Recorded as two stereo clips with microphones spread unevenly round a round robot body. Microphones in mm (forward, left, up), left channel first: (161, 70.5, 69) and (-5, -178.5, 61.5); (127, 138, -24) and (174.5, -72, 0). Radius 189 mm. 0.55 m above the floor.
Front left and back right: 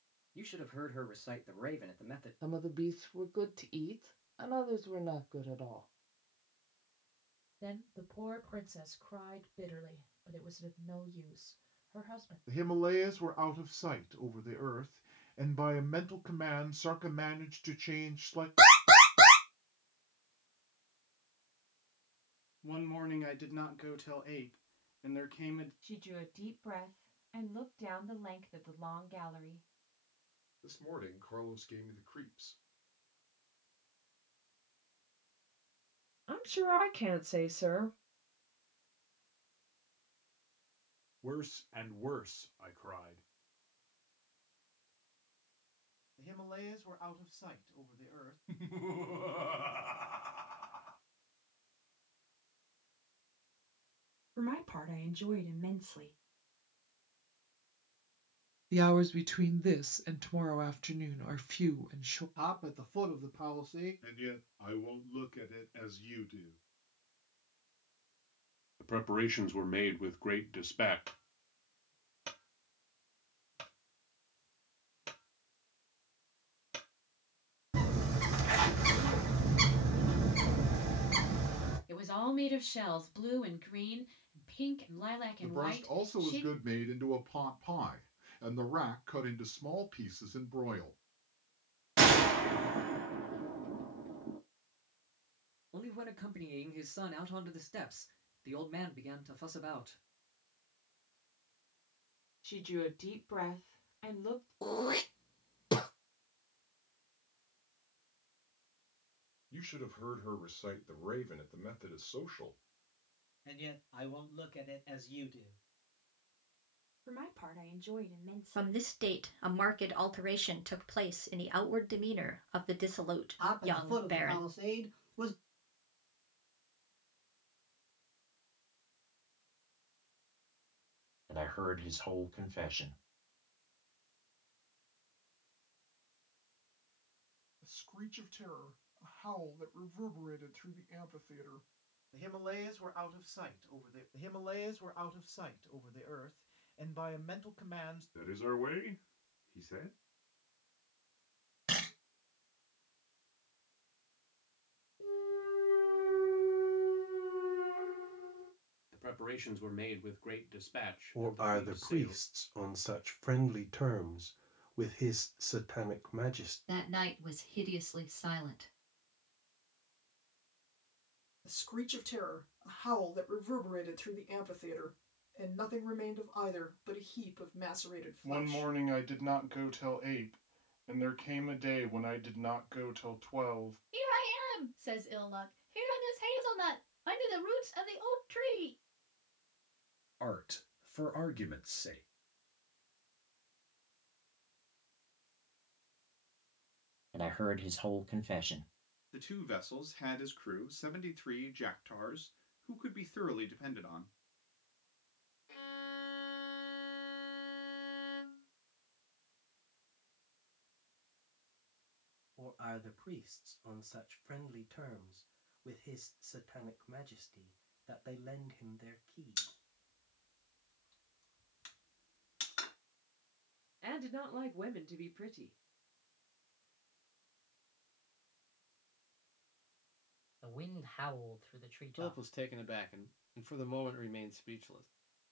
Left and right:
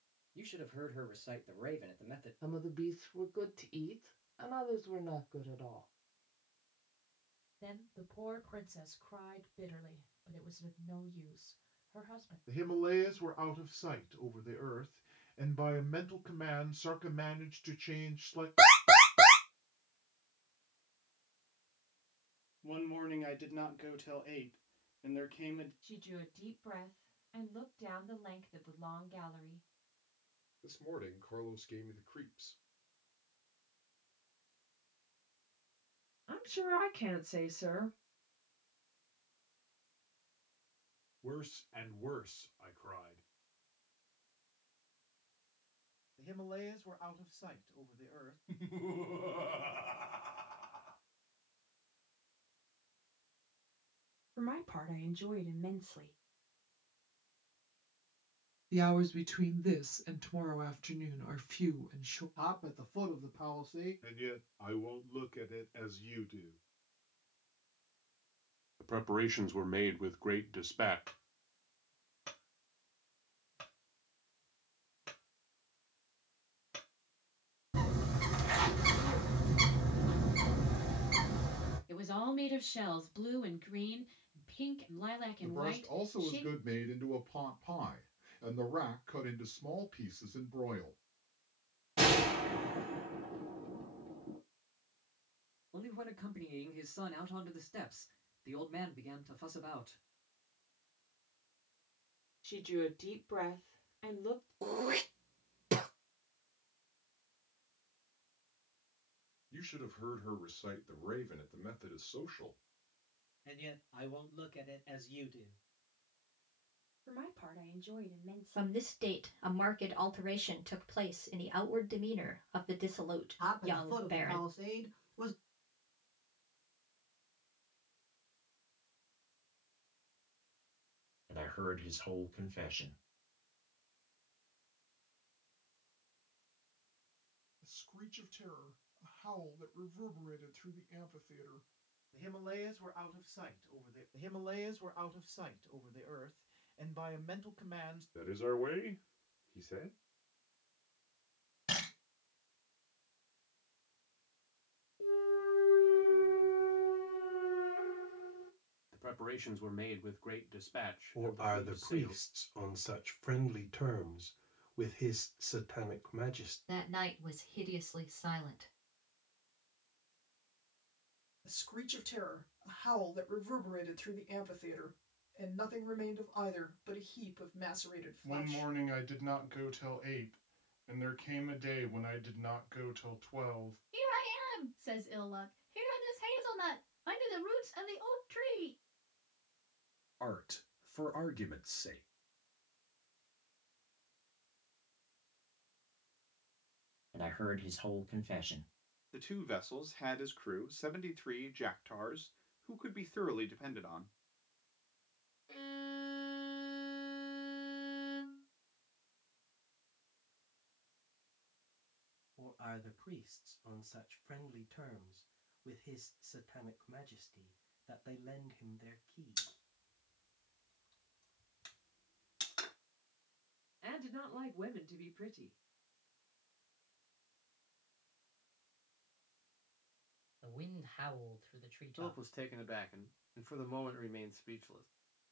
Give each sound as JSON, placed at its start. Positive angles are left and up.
{"t": 0.3, "sound": "a man speaking", "azimuth_deg": -30, "distance_m": 1.1}
{"t": 2.4, "sound": "a woman speaking", "azimuth_deg": -175, "distance_m": 0.6}
{"t": 7.6, "sound": "a woman speaking", "azimuth_deg": -175, "distance_m": 1.0}
{"t": 12.5, "sound": "a man speaking", "azimuth_deg": 180, "distance_m": 0.6}
{"t": 18.6, "sound": "an alarm", "azimuth_deg": -170, "distance_m": 1.6}
{"t": 22.6, "sound": "a man speaking", "azimuth_deg": 90, "distance_m": 0.7}
{"t": 25.8, "sound": "a woman speaking", "azimuth_deg": 165, "distance_m": 1.2}
{"t": 30.6, "sound": "a man speaking", "azimuth_deg": 85, "distance_m": 1.0}
{"t": 36.3, "sound": "a woman speaking", "azimuth_deg": -85, "distance_m": 0.6}
{"t": 41.2, "sound": "a man speaking", "azimuth_deg": 170, "distance_m": 0.6}
{"t": 46.2, "sound": "a man speaking", "azimuth_deg": 110, "distance_m": 1.1}
{"t": 48.5, "sound": "laughter", "azimuth_deg": 130, "distance_m": 1.3}
{"t": 54.4, "sound": "a woman speaking", "azimuth_deg": -115, "distance_m": 1.4}
{"t": 58.7, "sound": "a woman speaking", "azimuth_deg": -95, "distance_m": 0.7}
{"t": 62.4, "sound": "a man speaking", "azimuth_deg": -110, "distance_m": 1.0}
{"t": 64.0, "sound": "a man speaking", "azimuth_deg": 30, "distance_m": 1.0}
{"t": 68.8, "sound": "a man speaking", "azimuth_deg": 0, "distance_m": 0.9}
{"t": 71.1, "sound": "a clunk", "azimuth_deg": 180, "distance_m": 0.7}
{"t": 77.7, "sound": "a bird", "azimuth_deg": -90, "distance_m": 1.3}
{"t": 81.9, "sound": "a woman speaking", "azimuth_deg": 105, "distance_m": 0.8}
{"t": 85.4, "sound": "a man speaking", "azimuth_deg": -120, "distance_m": 0.9}
{"t": 92.0, "sound": "a gunshot", "azimuth_deg": -145, "distance_m": 0.6}
{"t": 95.7, "sound": "a man speaking", "azimuth_deg": -110, "distance_m": 1.1}
{"t": 102.4, "sound": "a woman speaking", "azimuth_deg": 80, "distance_m": 1.0}
{"t": 104.6, "sound": "throat clearing", "azimuth_deg": -20, "distance_m": 0.6}
{"t": 109.5, "sound": "a man speaking", "azimuth_deg": 115, "distance_m": 0.9}
{"t": 113.5, "sound": "a man speaking", "azimuth_deg": 105, "distance_m": 0.9}
{"t": 117.1, "sound": "a woman speaking", "azimuth_deg": -125, "distance_m": 1.4}
{"t": 118.5, "sound": "a woman speaking", "azimuth_deg": -130, "distance_m": 0.8}
{"t": 123.4, "sound": "a man speaking", "azimuth_deg": -125, "distance_m": 1.5}
{"t": 131.3, "sound": "a man speaking", "azimuth_deg": -60, "distance_m": 1.5}
{"t": 137.6, "sound": "a woman speaking", "azimuth_deg": -45, "distance_m": 1.4}
{"t": 142.1, "sound": "a man speaking", "azimuth_deg": -140, "distance_m": 1.2}
{"t": 144.1, "sound": "a man speaking", "azimuth_deg": -10, "distance_m": 1.1}
{"t": 148.2, "sound": "a man speaking", "azimuth_deg": 55, "distance_m": 0.9}
{"t": 151.7, "sound": "a camera shutter", "azimuth_deg": 170, "distance_m": 0.5}
{"t": 155.0, "sound": "a clunk", "azimuth_deg": 110, "distance_m": 0.5}
{"t": 158.9, "sound": "a man speaking", "azimuth_deg": 60, "distance_m": 1.1}
{"t": 161.2, "sound": "a man speaking", "azimuth_deg": 175, "distance_m": 0.6}
{"t": 166.7, "sound": "a woman speaking", "azimuth_deg": -120, "distance_m": 1.4}
{"t": 171.4, "sound": "a woman speaking", "azimuth_deg": 90, "distance_m": 1.4}
{"t": 178.2, "sound": "a man speaking", "azimuth_deg": -65, "distance_m": 1.5}
{"t": 183.9, "sound": "a woman speaking", "azimuth_deg": -100, "distance_m": 1.1}
{"t": 190.2, "sound": "a man speaking", "azimuth_deg": 50, "distance_m": 0.7}
{"t": 197.1, "sound": "a man speaking", "azimuth_deg": -95, "distance_m": 0.6}
{"t": 199.1, "sound": "a man speaking", "azimuth_deg": 25, "distance_m": 1.0}
{"t": 205.5, "sound": "a violin", "azimuth_deg": 30, "distance_m": 0.7}
{"t": 212.4, "sound": "a man speaking", "azimuth_deg": -95, "distance_m": 1.7}
{"t": 219.4, "sound": "a pop", "azimuth_deg": 50, "distance_m": 1.0}
{"t": 223.8, "sound": "a woman speaking", "azimuth_deg": -75, "distance_m": 1.0}
{"t": 230.4, "sound": "a man speaking", "azimuth_deg": -30, "distance_m": 1.2}
{"t": 232.0, "sound": "a man speaking", "azimuth_deg": 70, "distance_m": 0.6}